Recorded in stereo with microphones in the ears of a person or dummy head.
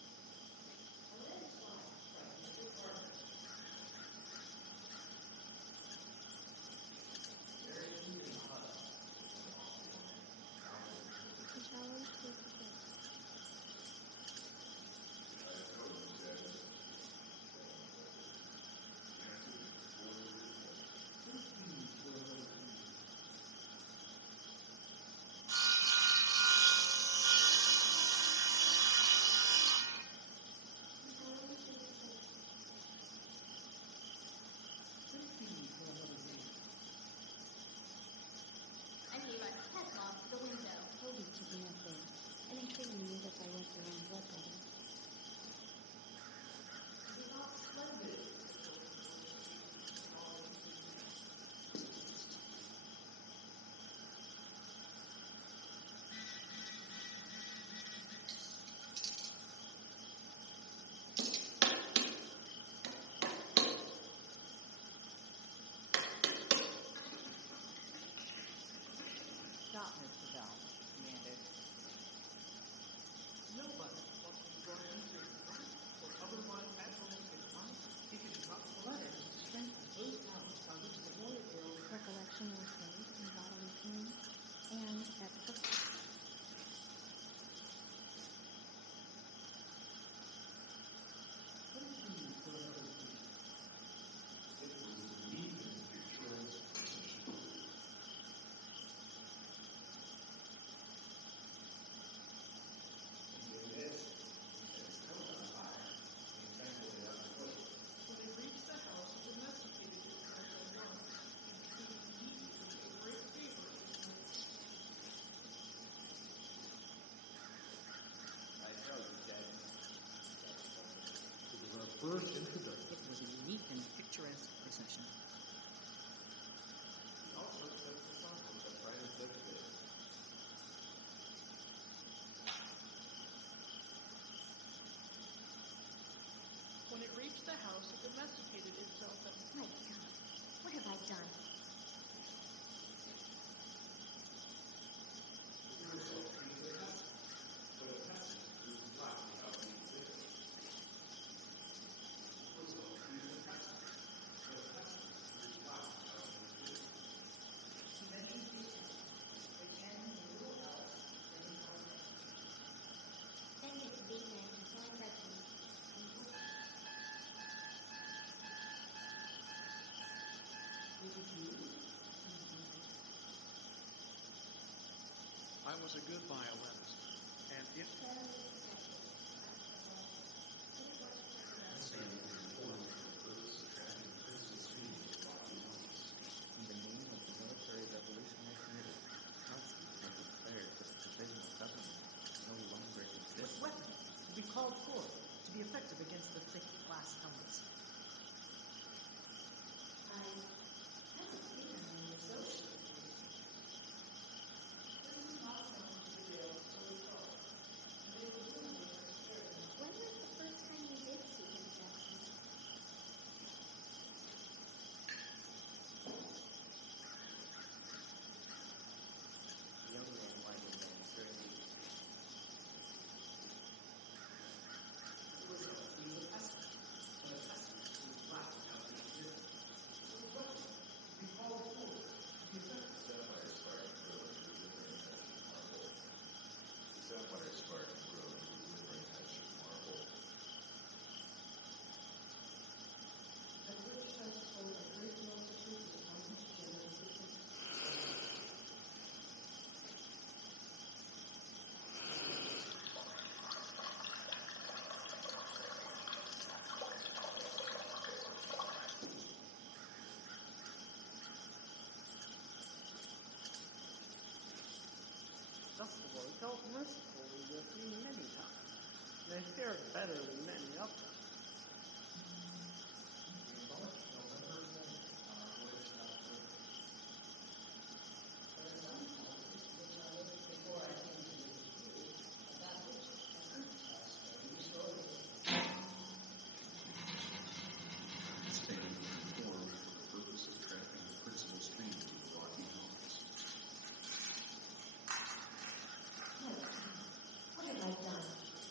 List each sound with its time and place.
1.1 s a man speaking: 45° left (ahead or behind), 6 m
7.6 s a man speaking: 20° right (ahead or behind), 5.5 m
11.5 s a woman speaking: 30° right (ahead or behind), 0.6 m
15.4 s a man speaking: 35° left (ahead or behind), 5 m
21.2 s a man speaking: 45° left (ahead or behind), 2 m
25.5 s sawing: 20° right (ahead or behind), 0.6 m
31.0 s a woman speaking: 70° right (ahead or behind), 3 m
35.1 s a man speaking: 65° left (ahead or behind), 1.2 m
39.1 s a woman speaking: 70° left (ahead or behind), 1.3 m
41.0 s a woman speaking: centre (ahead or behind), 1.0 m
47.1 s a woman speaking: 60° left (ahead or behind), 2.5 m
51.7 s writing: 60° left (ahead or behind), 1.0 m
56.0 s a phone buzzing: 80° left, 2 m
58.3 s keys jangling: 25° right (ahead or behind), 1.5 m
61.2 s hammering: 65° right (ahead or behind), 1.3 m
67.0 s typing on a keyboard: 20° left (ahead or behind), 2.5 m
69.7 s a woman speaking: 5° right (ahead or behind), 0.6 m
73.5 s a man speaking: 15° right (ahead or behind), 1.9 m
78.8 s a man speaking: 30° right (ahead or behind), 2 m
81.9 s a woman speaking: centre (ahead or behind), 0.6 m
85.6 s breaking glass: 50° left (ahead or behind), 2 m
91.7 s a man speaking: 20° right (ahead or behind), 1.5 m
94.6 s a man speaking: 50° right (ahead or behind), 6.5 m
96.7 s a clunk: 30° left (ahead or behind), 1.6 m
103.3 s a man speaking: 35° right (ahead or behind), 6.5 m
108.1 s a woman speaking: 70° left (ahead or behind), 1.2 m
114.3 s scissors: 50° right (ahead or behind), 6 m
118.6 s a man speaking: 35° left (ahead or behind), 1.2 m
121.5 s a man speaking: 25° left (ahead or behind), 1.1 m
122.9 s a man speaking: 75° right (ahead or behind), 0.7 m
127.2 s a man speaking: 40° left (ahead or behind), 1.6 m
132.5 s a clap: 40° right (ahead or behind), 1.9 m
136.9 s a woman speaking: 55° right (ahead or behind), 0.9 m
139.5 s a woman speaking: 60° left (ahead or behind), 0.8 m
145.7 s a man speaking: 55° left (ahead or behind), 6.5 m
152.4 s a man speaking: 25° right (ahead or behind), 5 m
158.0 s a man speaking: 10° right (ahead or behind), 6 m
163.6 s a woman speaking: 35° left (ahead or behind), 2 m
166.3 s an alarm clock: 45° right (ahead or behind), 2.5 m
171.0 s a woman speaking: 65° left (ahead or behind), 5 m
175.6 s a man speaking: 65° left (ahead or behind), 0.6 m
177.9 s a woman speaking: 75° right (ahead or behind), 1.3 m
181.7 s a man speaking: 45° right (ahead or behind), 7 m
186.6 s a man speaking: 60° right (ahead or behind), 0.8 m
193.4 s a man speaking: 75° right (ahead or behind), 1.0 m
200.1 s a woman speaking: 55° right (ahead or behind), 4.5 m
205.0 s a woman speaking: 45° right (ahead or behind), 7 m
209.8 s a woman speaking: 45° right (ahead or behind), 1.2 m
215.1 s tapping: 45° right (ahead or behind), 4.5 m
219.8 s a man speaking: 80° right, 1.2 m
225.3 s a man speaking: 60° right (ahead or behind), 3 m
230.1 s a man speaking: 35° right (ahead or behind), 7 m
232.9 s a man speaking: 70° right (ahead or behind), 3 m
236.9 s a man speaking: 5° right (ahead or behind), 1.9 m
243.7 s a woman speaking: 20° left (ahead or behind), 7.5 m
247.5 s snoring: 20° left (ahead or behind), 4 m
252.7 s a running tap: 25° left (ahead or behind), 1.7 m
259.0 s writing: 60° right (ahead or behind), 3 m
265.8 s a man speaking: 20° right (ahead or behind), 0.9 m
272.1 s a phone buzzing: 40° right (ahead or behind), 1.4 m
273.4 s a man speaking: 30° right (ahead or behind), 3 m
278.6 s a man speaking: 30° right (ahead or behind), 7 m
285.4 s a rattle: 5° right (ahead or behind), 1.4 m
288.4 s a man speaking: 70° right (ahead or behind), 2 m
293.4 s cutlery clinking: 45° right (ahead or behind), 3 m
296.4 s a woman speaking: 35° left (ahead or behind), 3 m